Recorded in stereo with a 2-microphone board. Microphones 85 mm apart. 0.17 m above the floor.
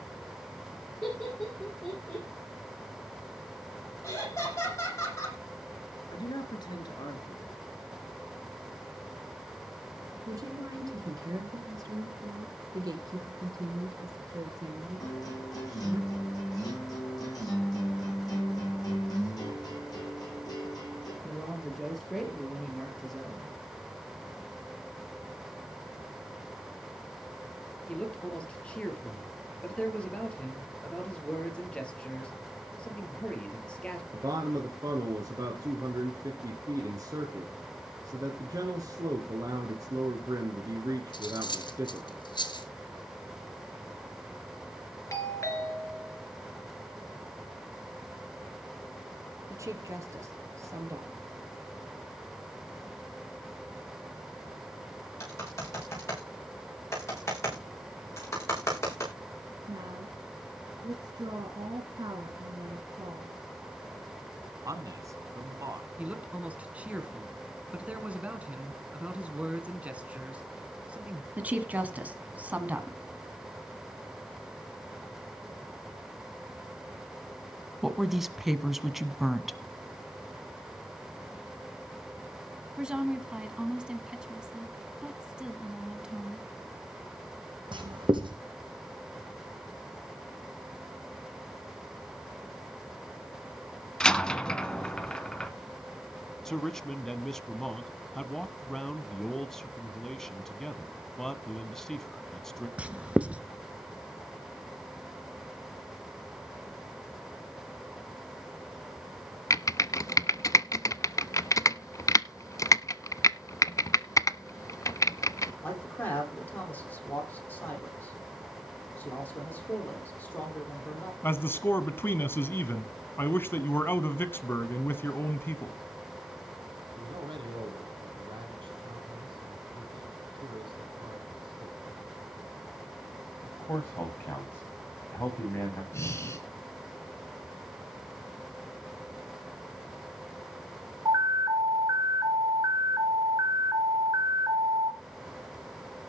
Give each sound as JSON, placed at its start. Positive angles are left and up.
{"t": 1.0, "sound": "laughter", "side_deg": 15, "distance_m": 6.0}
{"t": 4.0, "sound": "laughter", "side_deg": 35, "distance_m": 8.5}
{"t": 6.1, "sound": "a man speaking", "side_deg": 55, "distance_m": 2.5}
{"t": 10.3, "sound": "a woman speaking", "side_deg": -45, "distance_m": 3.5}
{"t": 15.0, "sound": "a guitar", "side_deg": 45, "distance_m": 9.5}
{"t": 21.2, "sound": "a man speaking", "side_deg": 0, "distance_m": 3.0}
{"t": 27.9, "sound": "a man speaking", "side_deg": 15, "distance_m": 4.0}
{"t": 34.1, "sound": "a man speaking", "side_deg": -40, "distance_m": 2.0}
{"t": 41.1, "sound": "cutlery clinking", "side_deg": 65, "distance_m": 1.9}
{"t": 45.1, "sound": "a doorbell", "side_deg": 40, "distance_m": 4.0}
{"t": 49.5, "sound": "a woman speaking", "side_deg": -35, "distance_m": 3.5}
{"t": 55.2, "sound": "typing on a keyboard", "side_deg": 35, "distance_m": 9.5}
{"t": 59.7, "sound": "a woman speaking", "side_deg": -45, "distance_m": 2.5}
{"t": 64.7, "sound": "a man speaking", "side_deg": -40, "distance_m": 1.8}
{"t": 66.0, "sound": "a man speaking", "side_deg": -15, "distance_m": 1.8}
{"t": 71.4, "sound": "a woman speaking", "side_deg": -15, "distance_m": 1.8}
{"t": 77.8, "sound": "a woman speaking", "side_deg": 0, "distance_m": 1.1}
{"t": 82.8, "sound": "a woman speaking", "side_deg": -10, "distance_m": 1.1}
{"t": 87.7, "sound": "writing", "side_deg": -70, "distance_m": 4.0}
{"t": 94.0, "sound": "a door slam", "side_deg": 10, "distance_m": 0.9}
{"t": 96.5, "sound": "a man speaking", "side_deg": 5, "distance_m": 1.0}
{"t": 102.8, "sound": "writing", "side_deg": -15, "distance_m": 0.7}
{"t": 109.5, "sound": "typing on a keyboard", "side_deg": 40, "distance_m": 0.5}
{"t": 115.6, "sound": "a man speaking", "side_deg": 20, "distance_m": 8.0}
{"t": 121.2, "sound": "a man speaking", "side_deg": 25, "distance_m": 1.2}
{"t": 127.0, "sound": "a man speaking", "side_deg": -75, "distance_m": 6.0}
{"t": 133.4, "sound": "a man speaking", "side_deg": 25, "distance_m": 9.5}
{"t": 135.9, "sound": "breathing", "side_deg": 35, "distance_m": 2.5}
{"t": 141.1, "sound": "an alarm", "side_deg": -40, "distance_m": 1.5}